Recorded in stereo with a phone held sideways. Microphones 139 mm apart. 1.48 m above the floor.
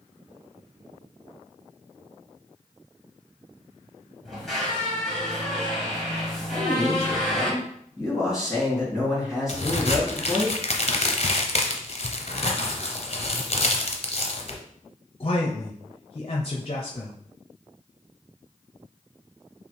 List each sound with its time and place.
4.2 s a squeak: centre (ahead or behind), 1.6 m
6.5 s a man speaking: 5° right (ahead or behind), 1.9 m
9.5 s a crack: 45° left (ahead or behind), 0.6 m
15.2 s a man speaking: 45° left (ahead or behind), 0.5 m